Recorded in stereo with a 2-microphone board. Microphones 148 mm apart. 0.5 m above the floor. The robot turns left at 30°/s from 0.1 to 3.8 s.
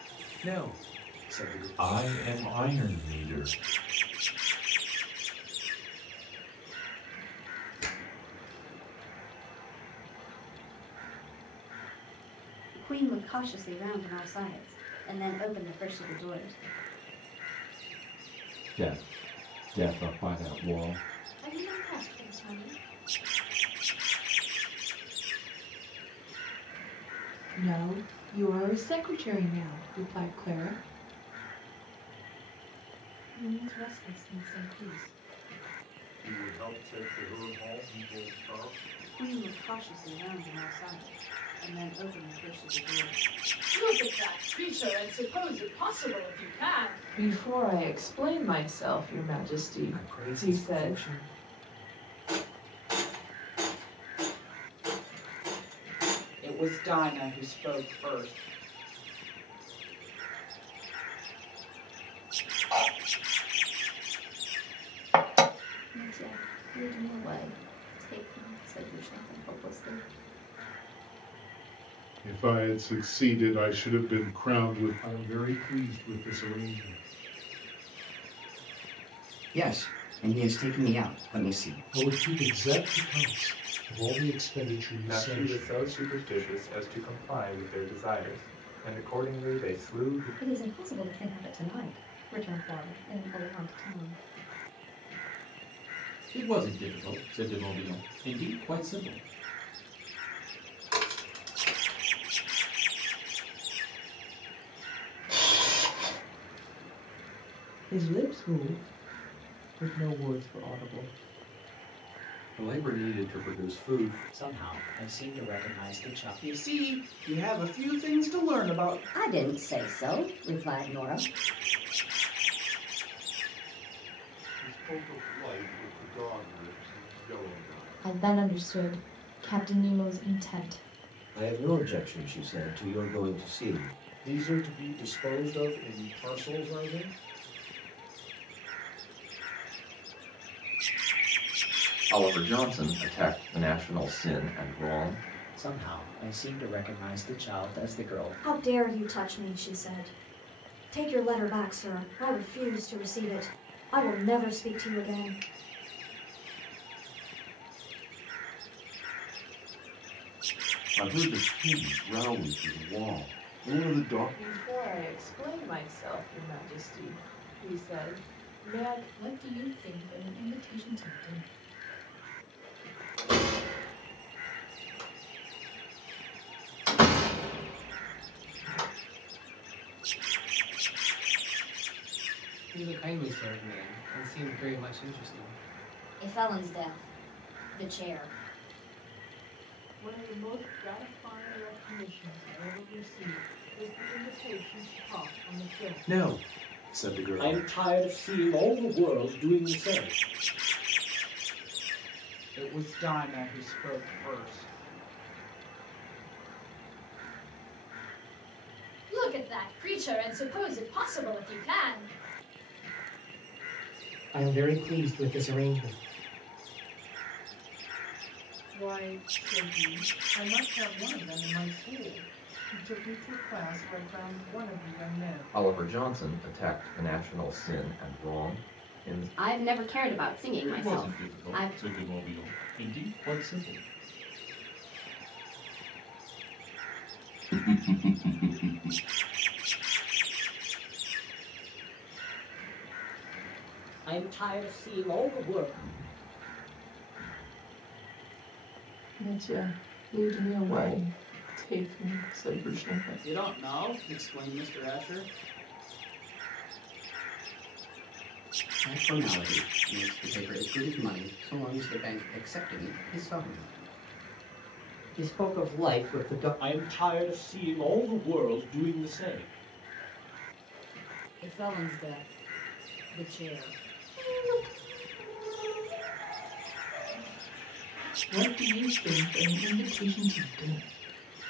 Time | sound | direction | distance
0.4 | a man speaking | 10° left (ahead or behind) | 0.7 m
1.8 | a man speaking | 40° right | 1.2 m
7.8 | a finger snap | 60° left (ahead or behind) | 1.0 m
12.8 | a woman speaking | 10° left (ahead or behind) | 1.1 m
18.8 | a man speaking | 35° right (ahead or behind) | 1.2 m
21.4 | a woman speaking | 25° left (ahead or behind) | 0.9 m
27.6 | a woman speaking | 15° right (ahead or behind) | 0.8 m
33.4 | a woman speaking | 15° left (ahead or behind) | 2 m
36.2 | a man speaking | 15° right (ahead or behind) | 1.4 m
39.0 | a woman speaking | 30° left (ahead or behind) | 0.9 m
43.7 | a woman speaking | 10° left (ahead or behind) | 1.7 m
47.2 | a woman speaking | 30° left (ahead or behind) | 1.2 m
49.9 | a man speaking | 10° left (ahead or behind) | 0.8 m
52.3 | a rattle | 25° right (ahead or behind) | 1.4 m
56.4 | a woman speaking | 30° right (ahead or behind) | 1.4 m
62.7 | cutlery clinking | 25° right (ahead or behind) | 0.6 m
65.9 | a woman speaking | 5° left (ahead or behind) | 1.0 m
72.2 | a man speaking | 40° right (ahead or behind) | 0.9 m
75.0 | a man speaking | 20° left (ahead or behind) | 1.4 m
79.5 | a man speaking | 5° right (ahead or behind) | 1.2 m
81.9 | a man speaking | 20° right (ahead or behind) | 1.1 m
85.1 | a man speaking | 5° left (ahead or behind) | 1.8 m
90.4 | a woman speaking | 5° right (ahead or behind) | 1.1 m
96.3 | a man speaking | 15° left (ahead or behind) | 1.7 m
100.9 | a crack | 30° right (ahead or behind) | 1.9 m
105.3 | a camera shutter | 35° right (ahead or behind) | 0.7 m
107.9 | a woman speaking | centre (ahead or behind) | 0.7 m
112.6 | a man speaking | 10° right (ahead or behind) | 1.2 m
114.3 | a man speaking | 35° right (ahead or behind) | 1.3 m
116.4 | a woman speaking | 15° right (ahead or behind) | 0.8 m
119.1 | a woman speaking | 20° left (ahead or behind) | 0.8 m
124.6 | a man speaking | 40° right (ahead or behind) | 1.5 m
128.0 | a woman speaking | 30° left (ahead or behind) | 0.8 m
131.3 | a man speaking | 10° right (ahead or behind) | 1.4 m
134.2 | a man speaking | centre (ahead or behind) | 1.4 m
140.6 | a bird | 20° left (ahead or behind) | 1.5 m
142.1 | a man speaking | centre (ahead or behind) | 0.8 m
145.6 | a man speaking | 30° left (ahead or behind) | 0.8 m
148.4 | a woman speaking | 15° left (ahead or behind) | 1.5 m
155.4 | a finger snap | 5° right (ahead or behind) | 0.5 m
161.0 | a man speaking | 10° left (ahead or behind) | 0.7 m
164.4 | a woman speaking | 5° left (ahead or behind) | 1.6 m
169.2 | a woman speaking | 5° right (ahead or behind) | 1.6 m
173.2 | a door slam | 40° right (ahead or behind) | 1.2 m
176.9 | a door slam | 15° right (ahead or behind) | 1.5 m
182.7 | a man speaking | 10° right (ahead or behind) | 0.9 m
186.2 | a woman speaking | 15° left (ahead or behind) | 1.7 m
190.0 | a woman speaking | 15° right (ahead or behind) | 1.5 m
196.1 | a man speaking | 20° left (ahead or behind) | 0.8 m
197.4 | a man speaking | 20° left (ahead or behind) | 0.9 m
202.6 | a woman speaking | 5° right (ahead or behind) | 0.8 m
209.1 | a woman speaking | centre (ahead or behind) | 1.4 m
214.3 | a man speaking | 35° right (ahead or behind) | 1.6 m
218.7 | a woman speaking | 15° left (ahead or behind) | 1.7 m
225.5 | a man speaking | 15° left (ahead or behind) | 0.8 m
229.4 | a woman speaking | 15° right (ahead or behind) | 0.7 m
230.7 | a man speaking | 10° left (ahead or behind) | 1.7 m
237.5 | laughter | 20° left (ahead or behind) | 0.7 m
244.1 | a man speaking | 5° left (ahead or behind) | 0.7 m
245.8 | breathing | 30° right (ahead or behind) | 0.8 m
249.2 | a woman speaking | 20° left (ahead or behind) | 1.5 m
253.2 | a man speaking | 20° left (ahead or behind) | 0.8 m
258.8 | a man speaking | centre (ahead or behind) | 0.9 m
265.2 | a man speaking | 30° left (ahead or behind) | 1.0 m
266.6 | a man speaking | 35° left (ahead or behind) | 1.5 m
271.4 | a woman speaking | 10° left (ahead or behind) | 1.3 m
274.2 | laughter | 15° right (ahead or behind) | 0.8 m
278.3 | a woman speaking | 15° right (ahead or behind) | 1.0 m